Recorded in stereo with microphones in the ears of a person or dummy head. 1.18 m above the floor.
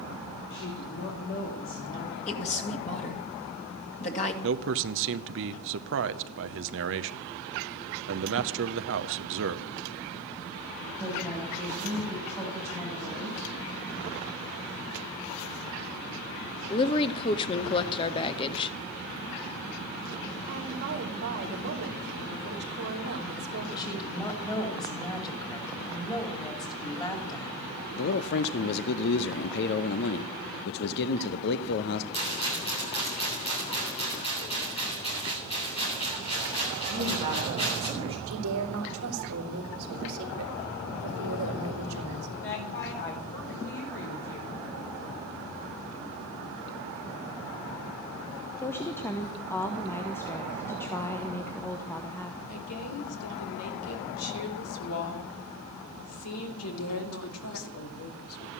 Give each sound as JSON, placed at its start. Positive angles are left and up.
{"t": 0.5, "sound": "a woman speaking", "side_deg": 65, "distance_m": 3.0}
{"t": 2.3, "sound": "a woman speaking", "side_deg": 35, "distance_m": 2.5}
{"t": 4.4, "sound": "a man speaking", "side_deg": -55, "distance_m": 0.7}
{"t": 11.0, "sound": "a woman speaking", "side_deg": 20, "distance_m": 7.5}
{"t": 16.7, "sound": "a woman speaking", "side_deg": 25, "distance_m": 0.8}
{"t": 20.5, "sound": "a woman speaking", "side_deg": -40, "distance_m": 3.0}
{"t": 23.8, "sound": "a woman speaking", "side_deg": 20, "distance_m": 2.5}
{"t": 28.0, "sound": "a man speaking", "side_deg": 50, "distance_m": 0.7}
{"t": 32.1, "sound": "a rattle", "side_deg": 35, "distance_m": 10.0}
{"t": 36.9, "sound": "a man speaking", "side_deg": -20, "distance_m": 4.0}
{"t": 38.3, "sound": "a woman speaking", "side_deg": -70, "distance_m": 3.0}
{"t": 42.4, "sound": "a woman speaking", "side_deg": 55, "distance_m": 4.5}
{"t": 48.6, "sound": "a woman speaking", "side_deg": 15, "distance_m": 0.9}
{"t": 52.5, "sound": "a woman speaking", "side_deg": 85, "distance_m": 2.5}
{"t": 56.6, "sound": "a woman speaking", "side_deg": 75, "distance_m": 2.5}